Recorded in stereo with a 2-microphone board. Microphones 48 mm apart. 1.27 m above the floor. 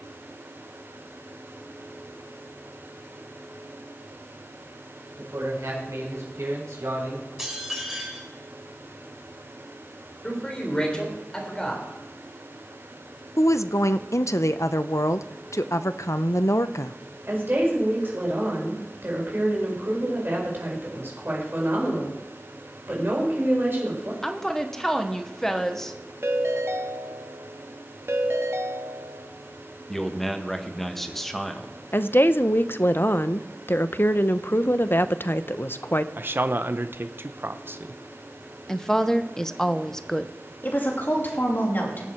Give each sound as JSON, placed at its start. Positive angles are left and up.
{"t": 5.2, "sound": "a man speaking", "side_deg": -80, "distance_m": 5.0}
{"t": 7.4, "sound": "dishes clattering", "side_deg": -5, "distance_m": 3.5}
{"t": 10.2, "sound": "a man speaking", "side_deg": 15, "distance_m": 3.5}
{"t": 13.4, "sound": "a woman speaking", "side_deg": 80, "distance_m": 0.6}
{"t": 17.3, "sound": "a woman speaking", "side_deg": -45, "distance_m": 4.5}
{"t": 24.2, "sound": "a woman speaking", "side_deg": 5, "distance_m": 0.9}
{"t": 26.2, "sound": "a ringtone", "side_deg": -60, "distance_m": 1.2}
{"t": 29.9, "sound": "a man speaking", "side_deg": 5, "distance_m": 1.2}
{"t": 31.9, "sound": "a woman speaking", "side_deg": 50, "distance_m": 0.5}
{"t": 36.2, "sound": "a man speaking", "side_deg": -45, "distance_m": 0.6}
{"t": 38.7, "sound": "a woman speaking", "side_deg": 10, "distance_m": 0.6}
{"t": 40.6, "sound": "a woman speaking", "side_deg": 40, "distance_m": 3.0}